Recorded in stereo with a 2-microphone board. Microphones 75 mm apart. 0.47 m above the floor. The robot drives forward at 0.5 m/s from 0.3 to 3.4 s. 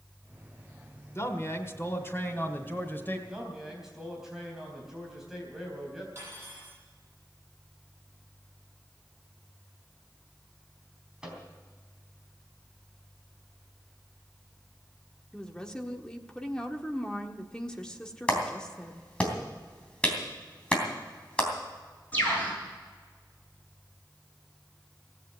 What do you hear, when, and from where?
1.1 s a man speaking: 40° left (ahead or behind), 1.7 m; by 3.2 s 25° left (ahead or behind), 2.5 m
3.3 s a man speaking: 5° right (ahead or behind), 4 m
6.2 s cutlery clinking: 30° right (ahead or behind), 9.5 m
11.2 s a microwave: 10° right (ahead or behind), 3.5 m
15.3 s a woman speaking: 10° left (ahead or behind), 1.3 m
18.3 s a clap: 15° left (ahead or behind), 3 m
22.1 s a bird: 20° left (ahead or behind), 7 m